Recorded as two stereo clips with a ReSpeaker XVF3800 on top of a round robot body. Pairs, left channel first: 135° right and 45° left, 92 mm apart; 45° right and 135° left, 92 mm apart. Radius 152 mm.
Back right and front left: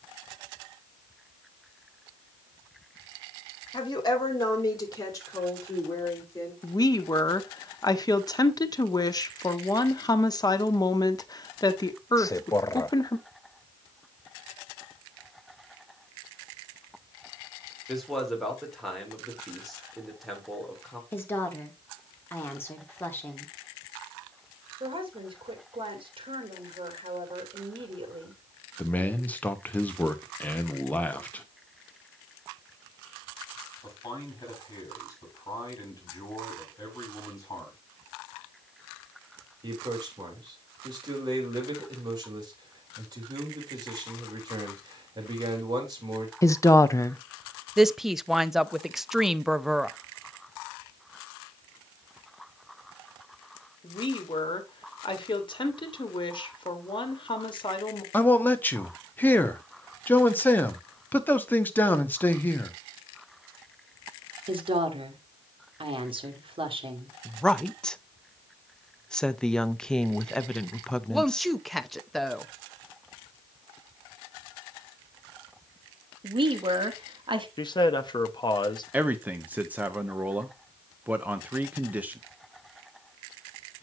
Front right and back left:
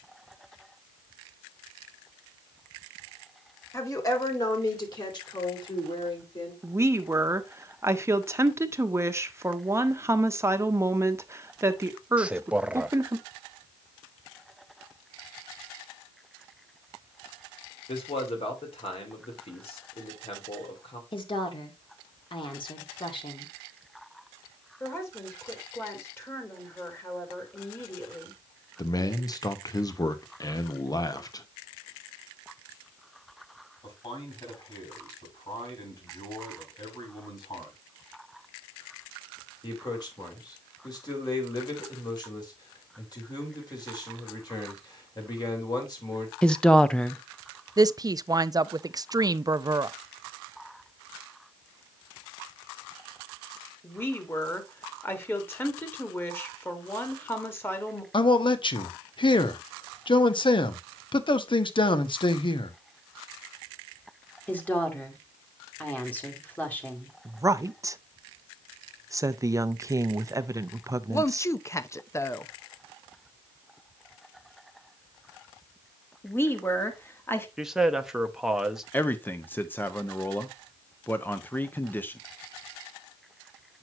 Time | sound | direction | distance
3.7 | a woman speaking | 100° right | 2.5 m
6.6 | a woman speaking | 170° right | 1.1 m
12.2 | a man speaking | 155° right | 0.6 m
17.9 | a man speaking | 45° right | 3 m
21.1 | a woman speaking | 70° right | 2 m
24.8 | a woman speaking | 20° left | 3 m
28.8 | a man speaking | 70° right | 1.1 m
33.8 | a man speaking | 80° right | 6 m
39.6 | a man speaking | straight ahead | 3 m
46.4 | a woman speaking | 115° right | 0.8 m
47.8 | a woman speaking | 130° left | 0.6 m
53.8 | a woman speaking | 110° right | 1.8 m
58.1 | a man speaking | 65° right | 1.0 m
64.5 | a woman speaking | 30° left | 1.9 m
67.2 | a woman speaking | 150° left | 0.8 m
71.1 | a woman speaking | 45° right | 0.7 m
76.2 | a woman speaking | 20° left | 1.4 m
77.6 | a man speaking | 140° right | 1.0 m
78.9 | a man speaking | 5° right | 0.9 m